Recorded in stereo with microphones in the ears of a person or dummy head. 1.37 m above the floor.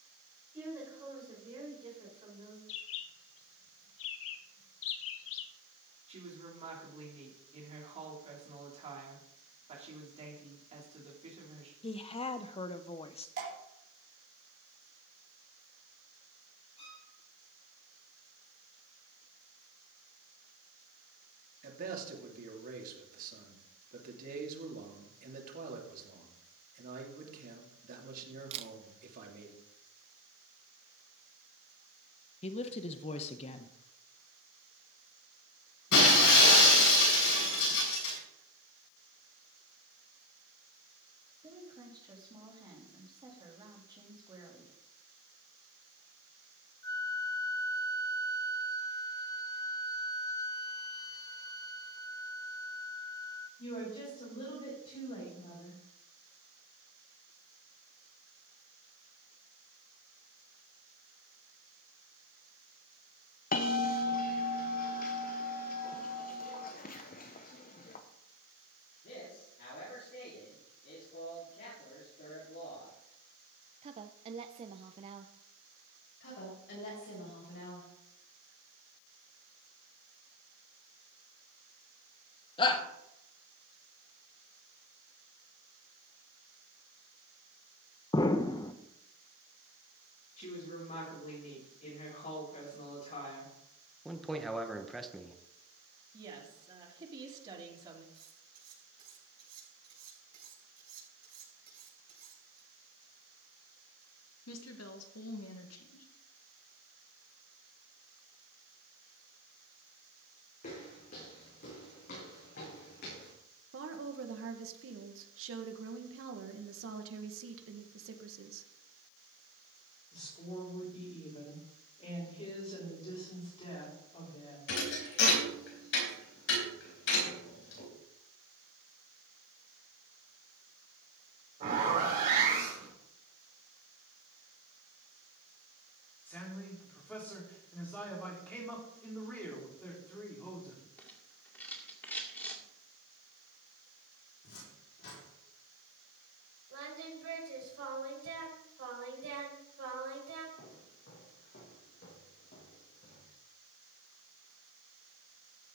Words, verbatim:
Here the colors are very different from those. She was remarkably neat in her whole personal attire, but she was dainty as to the fit of her. He had heard a voice. At best, it would be a race with the sun, but the days were long and the twilight was long, and I would camp that much nearer home if I made it. He lifted his voice again. Billy clenched her small hands and set her round chin squarely. You are just a little bit too late, Mother. This, however stated, is called Kepler's third law. Cover and let simmer half an hour. Cover and let simmer half an hour. Ah! She was remarkably neat in her whole personal attire. One point, however, impressed me. Yes, uh, Hippie is studying some... Mister Bell's whole manner changed. Far over the harvest fields showed a growing pallor in the solitary seat beneath the cypresses. The score would be even, and his and the distance death of them. Stanley, the professor, and his Zayavite came up in the rear with their three Hosen. London Bridge is falling down, falling down. Falling down.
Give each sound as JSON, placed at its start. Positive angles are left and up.
{"t": 0.5, "sound": "a woman speaking", "side_deg": -15, "distance_m": 4.5}
{"t": 2.7, "sound": "a bird", "side_deg": 80, "distance_m": 0.8}
{"t": 6.1, "sound": "a woman speaking", "side_deg": -40, "distance_m": 3.0}
{"t": 11.8, "sound": "a woman speaking", "side_deg": 25, "distance_m": 0.7}
{"t": 13.4, "sound": "dripping", "side_deg": -60, "distance_m": 4.0}
{"t": 16.8, "sound": "a violin", "side_deg": 30, "distance_m": 6.5}
{"t": 21.6, "sound": "a man speaking", "side_deg": -45, "distance_m": 2.5}
{"t": 28.5, "sound": "a camera shutter", "side_deg": -30, "distance_m": 0.9}
{"t": 32.4, "sound": "a man speaking", "side_deg": 40, "distance_m": 0.8}
{"t": 35.9, "sound": "breaking glass", "side_deg": 85, "distance_m": 7.5}
{"t": 41.4, "sound": "a woman speaking", "side_deg": -25, "distance_m": 3.0}
{"t": 46.8, "sound": "a flute", "side_deg": 20, "distance_m": 0.5}
{"t": 53.6, "sound": "a woman speaking", "side_deg": 40, "distance_m": 6.0}
{"t": 63.5, "sound": "a bell", "side_deg": 40, "distance_m": 1.0}
{"t": 69.0, "sound": "a man speaking", "side_deg": 55, "distance_m": 4.0}
{"t": 73.8, "sound": "a woman speaking", "side_deg": -25, "distance_m": 0.6}
{"t": 76.2, "sound": "a woman speaking", "side_deg": 65, "distance_m": 7.5}
{"t": 82.6, "sound": "a shout", "side_deg": 35, "distance_m": 1.5}
{"t": 88.1, "sound": "an explosion", "side_deg": 30, "distance_m": 0.7}
{"t": 90.4, "sound": "a woman speaking", "side_deg": 40, "distance_m": 7.0}
{"t": 94.0, "sound": "a man speaking", "side_deg": 5, "distance_m": 1.0}
{"t": 96.1, "sound": "a woman speaking", "side_deg": -20, "distance_m": 2.5}
{"t": 98.1, "sound": "cutlery clinking", "side_deg": -55, "distance_m": 7.0}
{"t": 104.5, "sound": "a woman speaking", "side_deg": 80, "distance_m": 1.5}
{"t": 110.6, "sound": "footsteps", "side_deg": 45, "distance_m": 6.0}
{"t": 113.7, "sound": "a woman speaking", "side_deg": -75, "distance_m": 1.6}
{"t": 120.1, "sound": "a woman speaking", "side_deg": 30, "distance_m": 6.5}
{"t": 124.7, "sound": "a thud", "side_deg": 70, "distance_m": 4.5}
{"t": 131.6, "sound": "a zipper", "side_deg": -50, "distance_m": 6.5}
{"t": 136.2, "sound": "a man speaking", "side_deg": 5, "distance_m": 4.0}
{"t": 141.0, "sound": "a rattle", "side_deg": 15, "distance_m": 2.5}
{"t": 144.4, "sound": "a cupboard door", "side_deg": 55, "distance_m": 5.0}
{"t": 146.7, "sound": "singing", "side_deg": -80, "distance_m": 3.5}
{"t": 150.6, "sound": "footsteps", "side_deg": 65, "distance_m": 6.0}